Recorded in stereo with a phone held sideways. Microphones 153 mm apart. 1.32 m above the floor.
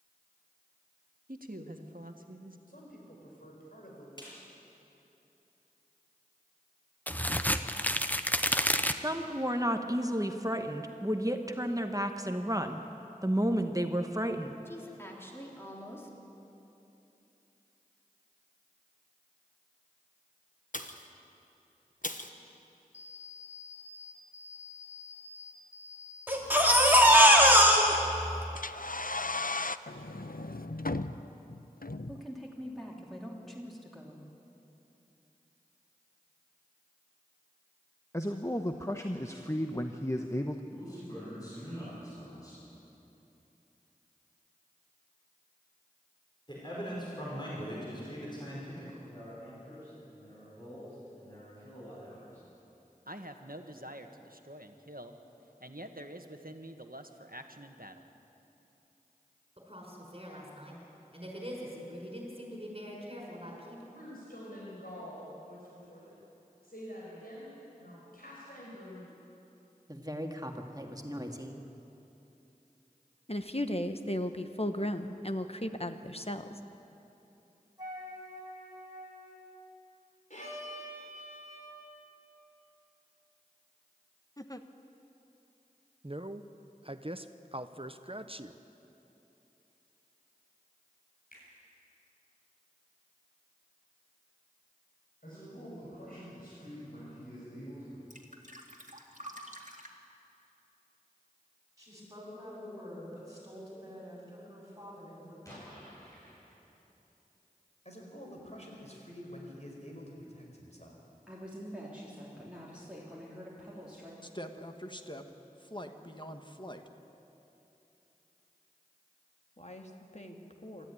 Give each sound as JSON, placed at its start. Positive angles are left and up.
{"t": 1.3, "sound": "a woman speaking", "side_deg": -75, "distance_m": 1.6}
{"t": 2.7, "sound": "a man speaking", "side_deg": 70, "distance_m": 5.5}
{"t": 4.2, "sound": "a snare drum", "side_deg": 30, "distance_m": 6.5}
{"t": 7.1, "sound": "a crack", "side_deg": 10, "distance_m": 0.8}
{"t": 9.0, "sound": "a woman speaking", "side_deg": -25, "distance_m": 1.0}
{"t": 14.7, "sound": "a woman speaking", "side_deg": 15, "distance_m": 3.5}
{"t": 20.7, "sound": "a pop", "side_deg": 60, "distance_m": 1.1}
{"t": 22.9, "sound": "an alarm clock", "side_deg": 50, "distance_m": 7.5}
{"t": 26.3, "sound": "a baby crying", "side_deg": -15, "distance_m": 2.5}
{"t": 28.6, "sound": "a hair dryer", "side_deg": 65, "distance_m": 0.5}
{"t": 29.9, "sound": "a sliding door", "side_deg": 80, "distance_m": 0.6}
{"t": 32.1, "sound": "a woman speaking", "side_deg": 0, "distance_m": 3.5}
{"t": 38.1, "sound": "a man speaking", "side_deg": 20, "distance_m": 0.8}
{"t": 40.7, "sound": "a man speaking", "side_deg": 25, "distance_m": 9.5}
{"t": 46.5, "sound": "a man speaking", "side_deg": 30, "distance_m": 5.5}
{"t": 49.0, "sound": "a man speaking", "side_deg": 20, "distance_m": 10.0}
{"t": 53.1, "sound": "a man speaking", "side_deg": -80, "distance_m": 1.4}
{"t": 59.6, "sound": "a woman speaking", "side_deg": -40, "distance_m": 5.5}
{"t": 63.9, "sound": "a woman speaking", "side_deg": 85, "distance_m": 5.0}
{"t": 69.9, "sound": "a woman speaking", "side_deg": -25, "distance_m": 1.8}
{"t": 73.3, "sound": "a woman speaking", "side_deg": 45, "distance_m": 1.1}
{"t": 77.8, "sound": "a flute", "side_deg": -30, "distance_m": 4.5}
{"t": 80.3, "sound": "a violin", "side_deg": 55, "distance_m": 4.0}
{"t": 84.4, "sound": "a giggle", "side_deg": 25, "distance_m": 0.8}
{"t": 86.0, "sound": "a man speaking", "side_deg": -40, "distance_m": 0.8}
{"t": 91.3, "sound": "a finger snap", "side_deg": 75, "distance_m": 8.0}
{"t": 95.2, "sound": "a man speaking", "side_deg": 70, "distance_m": 8.5}
{"t": 98.1, "sound": "dripping", "side_deg": -55, "distance_m": 2.0}
{"t": 101.8, "sound": "a woman speaking", "side_deg": -25, "distance_m": 8.0}
{"t": 105.5, "sound": "an explosion", "side_deg": 20, "distance_m": 8.5}
{"t": 107.8, "sound": "a man speaking", "side_deg": 50, "distance_m": 4.5}
{"t": 111.3, "sound": "a woman speaking", "side_deg": -5, "distance_m": 3.5}
{"t": 114.2, "sound": "a woman speaking", "side_deg": 30, "distance_m": 1.4}
{"t": 119.6, "sound": "a woman speaking", "side_deg": 50, "distance_m": 1.9}